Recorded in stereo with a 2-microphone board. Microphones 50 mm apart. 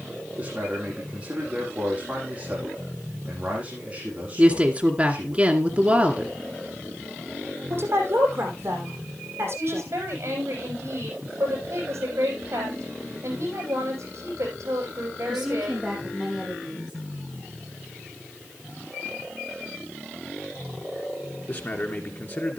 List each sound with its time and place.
0.4 s a man speaking: 25° right (ahead or behind), 7 m
4.4 s a woman speaking: 25° right (ahead or behind), 2 m
7.7 s a woman speaking: 50° right (ahead or behind), 5.5 m
9.6 s a woman speaking: 65° right (ahead or behind), 9 m
15.3 s a woman speaking: 5° right (ahead or behind), 5.5 m
21.5 s a man speaking: 40° left (ahead or behind), 2.5 m